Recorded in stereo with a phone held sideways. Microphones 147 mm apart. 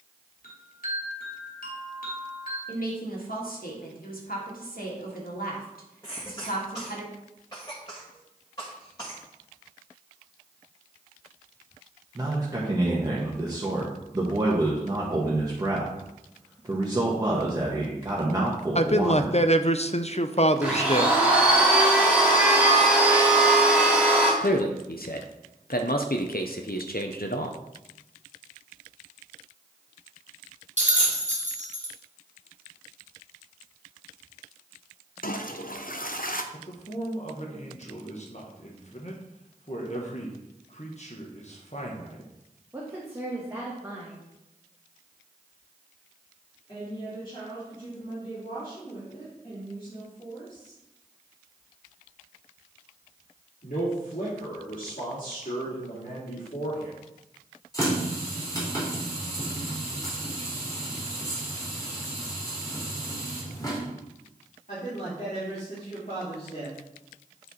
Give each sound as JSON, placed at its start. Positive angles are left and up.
{"t": 0.4, "sound": "a chime", "side_deg": 75, "distance_m": 2.0}
{"t": 2.7, "sound": "a woman speaking", "side_deg": 75, "distance_m": 2.0}
{"t": 6.0, "sound": "a cough", "side_deg": 25, "distance_m": 1.4}
{"t": 12.2, "sound": "a man speaking", "side_deg": -25, "distance_m": 1.3}
{"t": 18.8, "sound": "a man speaking", "side_deg": 45, "distance_m": 0.5}
{"t": 20.6, "sound": "a blender", "side_deg": -5, "distance_m": 3.5}
{"t": 24.4, "sound": "a man speaking", "side_deg": 90, "distance_m": 0.6}
{"t": 30.8, "sound": "a bell", "side_deg": -50, "distance_m": 2.0}
{"t": 35.2, "sound": "a toilet flushing", "side_deg": 70, "distance_m": 0.6}
{"t": 36.5, "sound": "a man speaking", "side_deg": 50, "distance_m": 1.1}
{"t": 42.7, "sound": "a woman speaking", "side_deg": -15, "distance_m": 1.5}
{"t": 46.7, "sound": "a woman speaking", "side_deg": 35, "distance_m": 3.5}
{"t": 53.6, "sound": "a man speaking", "side_deg": 65, "distance_m": 2.5}
{"t": 57.7, "sound": "a running tap", "side_deg": 25, "distance_m": 3.0}
{"t": 64.7, "sound": "a man speaking", "side_deg": 55, "distance_m": 3.0}